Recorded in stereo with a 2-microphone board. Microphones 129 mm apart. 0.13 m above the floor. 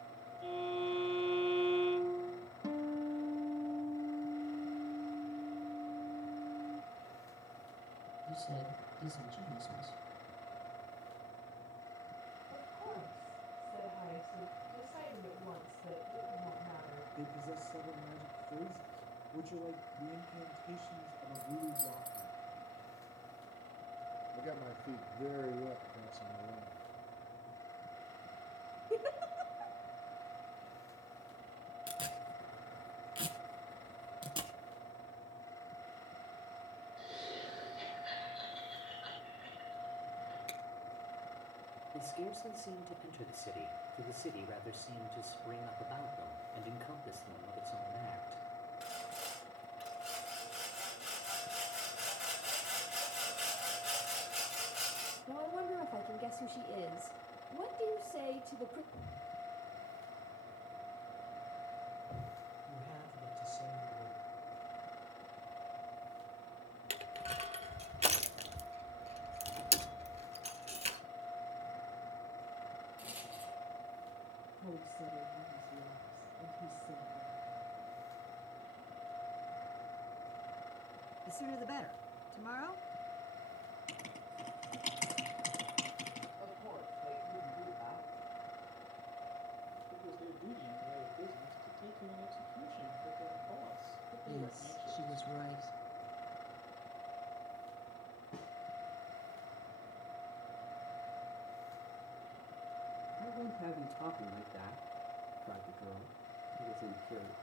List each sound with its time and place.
0.4 s a violin: 45° right (ahead or behind), 1.0 m
2.6 s a guitar: 25° right (ahead or behind), 0.5 m
8.3 s a man speaking: 45° right (ahead or behind), 5 m
12.5 s a woman speaking: 80° right, 9.5 m
17.2 s a man speaking: 50° right (ahead or behind), 3 m
21.4 s keys jangling: 35° left (ahead or behind), 1.0 m
24.3 s a man speaking: 25° right (ahead or behind), 3 m
28.9 s a giggle: 20° right (ahead or behind), 1.7 m
31.9 s tearing paper: 40° right (ahead or behind), 1.8 m
37.0 s laughter: 5° right (ahead or behind), 6.5 m
40.5 s a finger snap: 50° left (ahead or behind), 1.3 m
41.9 s a man speaking: 15° left (ahead or behind), 4 m
48.8 s sawing: 10° right (ahead or behind), 7.5 m
55.3 s a woman speaking: 15° right (ahead or behind), 3.5 m
58.9 s a thud: 80° left, 2.5 m
62.7 s a man speaking: 10° right (ahead or behind), 7 m
66.9 s crushing: 55° right (ahead or behind), 1.1 m
73.0 s a rattle: 10° right (ahead or behind), 2 m
74.6 s a woman speaking: 60° right (ahead or behind), 4 m
81.3 s a woman speaking: 20° left (ahead or behind), 1.2 m
83.9 s writing: 80° left, 1.9 m
86.4 s a woman speaking: 75° right (ahead or behind), 7.5 m
89.9 s a man speaking: 40° right (ahead or behind), 4.5 m
94.3 s a woman speaking: 30° left (ahead or behind), 1.3 m
98.3 s a snare drum: 5° left (ahead or behind), 5.5 m
103.2 s a man speaking: 75° right (ahead or behind), 4.5 m